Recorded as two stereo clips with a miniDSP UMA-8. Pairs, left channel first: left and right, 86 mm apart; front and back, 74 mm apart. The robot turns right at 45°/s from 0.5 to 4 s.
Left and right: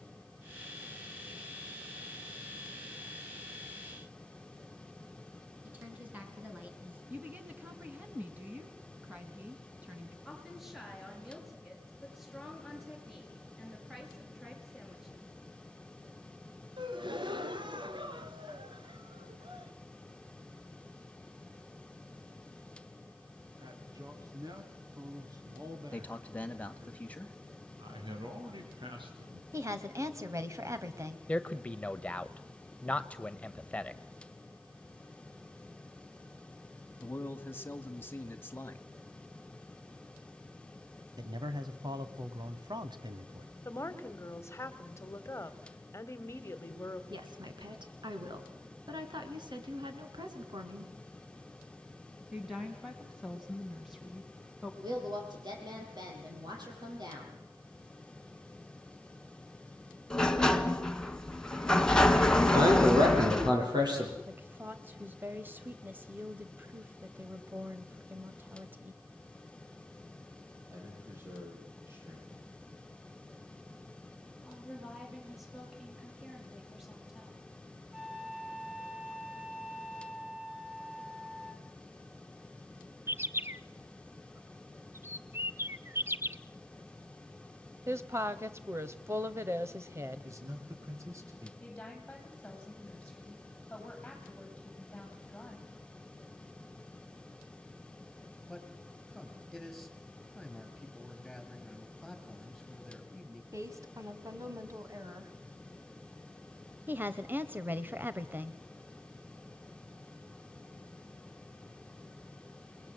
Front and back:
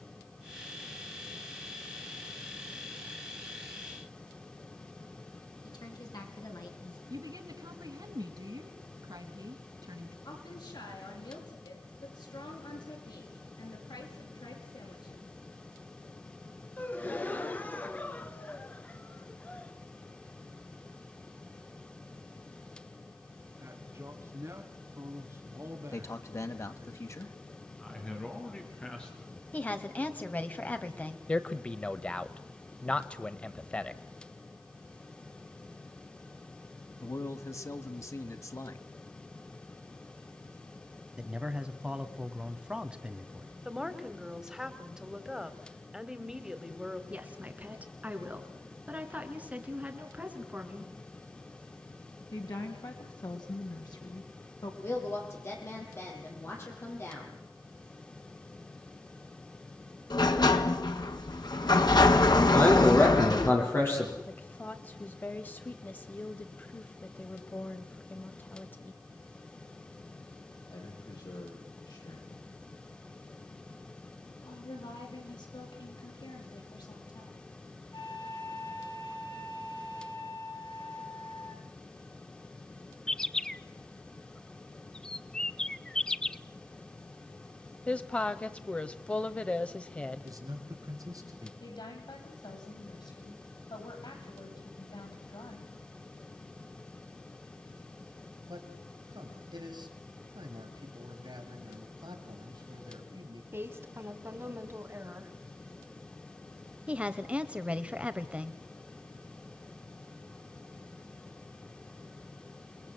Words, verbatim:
Turns his back to the light. You begin to comprehend me, do you? Cried he, turning. Often shy on yield to it, but strong until paid, and the price of striped sailor suit. They talked then about the future. I had already passed. He has an answer ready for everything. There could be no doubt, not to an empathetic. The world has seldom seen its like. It never has a fall of full-grown frogs been reported. The Marken girls happened to look up, and immediately were... Yes, my pet, I will. But I thought you said you had no present for me. They dined by themselves in the nursery. Oh. We'll go up to Dead Man's Bend and watch her come down. Time will reckon upon a fresh supply. Like thoughts whose very sweetness yielded proof that they were born for immortality. And preserved strength. While reviving and spoken coherently for some time. His pockets were as full of it as his head. Is not the princess to be... They dined by themselves in the nursery, but were afterward taken down to drive. But come, it is time our people were gathering on the platform for their evening. Based on a fundamental error. He has an answer ready for everything.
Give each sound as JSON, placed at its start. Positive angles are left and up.
{"t": 5.6, "sound": "a woman speaking", "azimuth_deg": -20, "distance_m": 4.5}
{"t": 7.1, "sound": "a woman speaking", "azimuth_deg": -160, "distance_m": 3.0}
{"t": 10.2, "sound": "a woman speaking", "azimuth_deg": -5, "distance_m": 6.0}
{"t": 16.8, "sound": "a gasp", "azimuth_deg": -70, "distance_m": 1.1}
{"t": 23.6, "sound": "a man speaking", "azimuth_deg": -125, "distance_m": 3.0}
{"t": 25.9, "sound": "a man speaking", "azimuth_deg": 25, "distance_m": 1.7}
{"t": 27.8, "sound": "a man speaking", "azimuth_deg": -75, "distance_m": 5.0}
{"t": 29.5, "sound": "a woman speaking", "azimuth_deg": -60, "distance_m": 1.8}
{"t": 31.3, "sound": "a man speaking", "azimuth_deg": 45, "distance_m": 1.1}
{"t": 37.0, "sound": "a man speaking", "azimuth_deg": 35, "distance_m": 1.5}
{"t": 41.2, "sound": "a man speaking", "azimuth_deg": -105, "distance_m": 1.7}
{"t": 43.6, "sound": "a woman speaking", "azimuth_deg": 105, "distance_m": 1.6}
{"t": 47.1, "sound": "a woman speaking", "azimuth_deg": -110, "distance_m": 3.5}
{"t": 52.3, "sound": "a woman speaking", "azimuth_deg": -5, "distance_m": 2.0}
{"t": 54.8, "sound": "a woman speaking", "azimuth_deg": -55, "distance_m": 8.0}
{"t": 60.1, "sound": "a sliding door", "azimuth_deg": 10, "distance_m": 1.7}
{"t": 62.5, "sound": "a man speaking", "azimuth_deg": -60, "distance_m": 8.5}
{"t": 64.3, "sound": "a woman speaking", "azimuth_deg": -45, "distance_m": 1.3}
{"t": 70.7, "sound": "a man speaking", "azimuth_deg": -30, "distance_m": 10.0}
{"t": 74.3, "sound": "a woman speaking", "azimuth_deg": 0, "distance_m": 7.0}
{"t": 77.9, "sound": "a flute", "azimuth_deg": -10, "distance_m": 3.0}
{"t": 83.1, "sound": "a bird", "azimuth_deg": -70, "distance_m": 0.7}
{"t": 87.9, "sound": "a woman speaking", "azimuth_deg": -60, "distance_m": 1.2}
{"t": 90.2, "sound": "a man speaking", "azimuth_deg": -145, "distance_m": 4.5}
{"t": 91.6, "sound": "a woman speaking", "azimuth_deg": 10, "distance_m": 9.0}
{"t": 98.5, "sound": "a man speaking", "azimuth_deg": 180, "distance_m": 4.5}
{"t": 103.5, "sound": "a woman speaking", "azimuth_deg": -130, "distance_m": 2.5}
{"t": 106.9, "sound": "a woman speaking", "azimuth_deg": -125, "distance_m": 1.0}